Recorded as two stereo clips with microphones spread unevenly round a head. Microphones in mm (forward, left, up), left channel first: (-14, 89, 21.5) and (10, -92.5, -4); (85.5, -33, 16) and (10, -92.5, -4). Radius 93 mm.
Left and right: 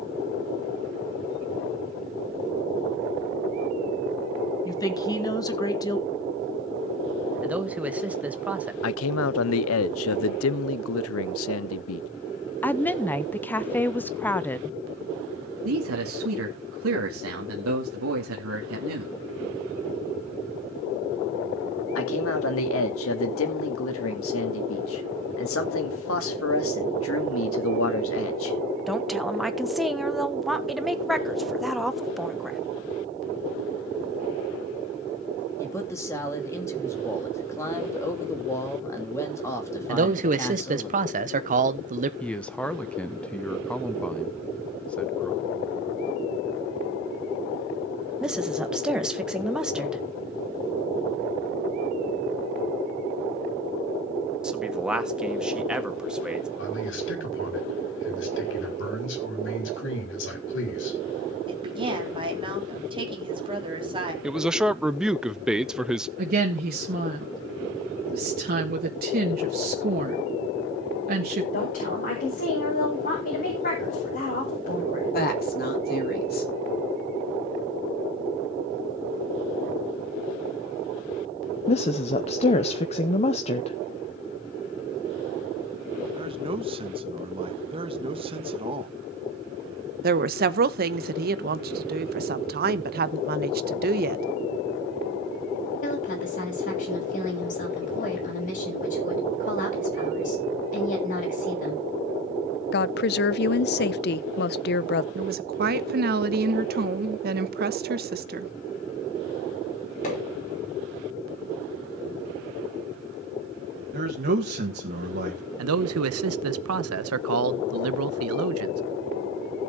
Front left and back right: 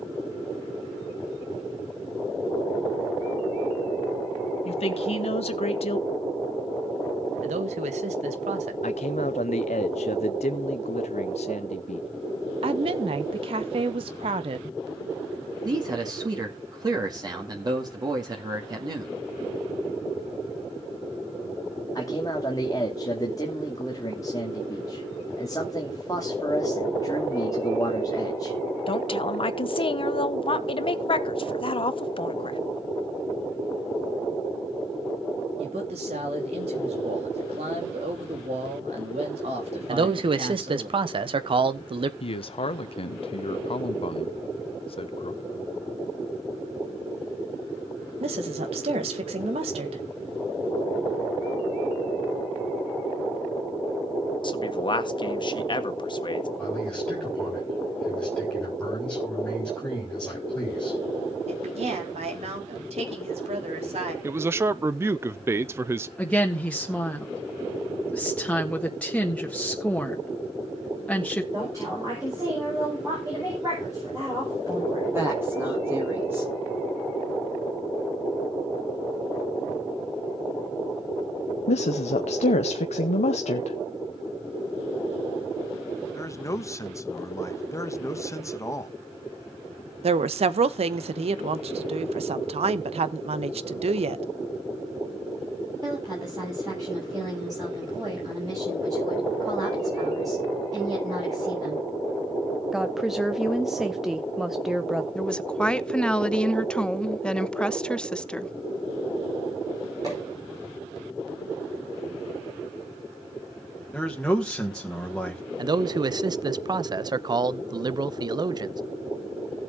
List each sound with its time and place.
4.7 s a woman speaking: 25° left, 1.5 m
7.4 s a man speaking: 165° right, 1.1 m
8.8 s a man speaking: 85° left, 0.5 m
12.6 s a woman speaking: straight behind, 0.6 m
15.6 s a man speaking: 95° right, 2 m
21.9 s a man speaking: 110° left, 2.5 m
28.9 s a woman speaking: 5° left, 1.1 m
35.6 s a man speaking: 175° left, 2.5 m
39.9 s a man speaking: 125° right, 1.1 m
42.2 s a man speaking: 10° left, 1.2 m
48.2 s a woman speaking: 165° right, 1.7 m
54.4 s a man speaking: 5° left, 1.6 m
56.6 s a man speaking: 125° left, 5.5 m
61.5 s a woman speaking: 145° right, 3.5 m
64.2 s a man speaking: 155° right, 0.5 m
66.2 s a woman speaking: 40° right, 1.5 m
71.5 s a woman speaking: 145° left, 5 m
75.1 s a woman speaking: 140° left, 3.5 m
81.7 s a woman speaking: 35° left, 0.7 m
86.1 s a man speaking: 20° right, 1.2 m
90.0 s a woman speaking: 125° right, 0.9 m
95.8 s a woman speaking: 145° left, 8 m
102.7 s a woman speaking: 125° left, 0.6 m
105.2 s a woman speaking: 40° right, 1.0 m
110.0 s a pop: 150° left, 5.5 m
113.9 s a man speaking: 45° right, 1.7 m
115.6 s a man speaking: 90° right, 0.7 m